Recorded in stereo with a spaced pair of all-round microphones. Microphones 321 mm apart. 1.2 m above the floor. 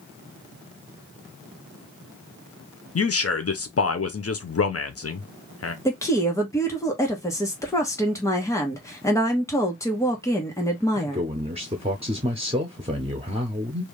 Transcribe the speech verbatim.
You sure this spy wasn't just romancing? Huh? The key of a beautiful edifice is thrust into my hand, and I'm told to walk in and admire. I'd go and nurse the foxes myself if I knew how.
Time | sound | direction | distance
3.0 | a man speaking | 45° left (ahead or behind) | 0.5 m
5.8 | a woman speaking | 10° left (ahead or behind) | 1.1 m
10.9 | a man speaking | 20° right (ahead or behind) | 0.6 m